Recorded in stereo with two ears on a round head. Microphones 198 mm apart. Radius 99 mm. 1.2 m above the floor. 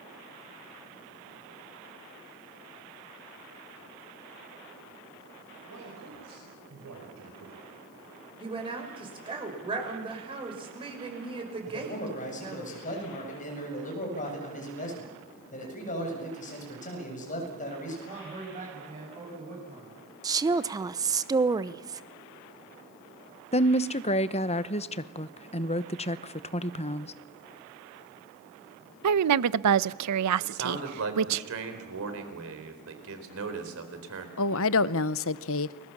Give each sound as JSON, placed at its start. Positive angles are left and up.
{"t": 5.7, "sound": "a man speaking", "side_deg": -85, "distance_m": 6.0}
{"t": 8.4, "sound": "a woman speaking", "side_deg": -25, "distance_m": 6.0}
{"t": 11.7, "sound": "a man speaking", "side_deg": 35, "distance_m": 7.5}
{"t": 18.1, "sound": "a man speaking", "side_deg": -30, "distance_m": 7.0}
{"t": 20.2, "sound": "a woman speaking", "side_deg": -15, "distance_m": 0.8}
{"t": 23.5, "sound": "a woman speaking", "side_deg": 30, "distance_m": 0.9}
{"t": 29.0, "sound": "a woman speaking", "side_deg": -85, "distance_m": 0.7}
{"t": 30.4, "sound": "a man speaking", "side_deg": -70, "distance_m": 4.0}
{"t": 34.4, "sound": "a woman speaking", "side_deg": 65, "distance_m": 0.8}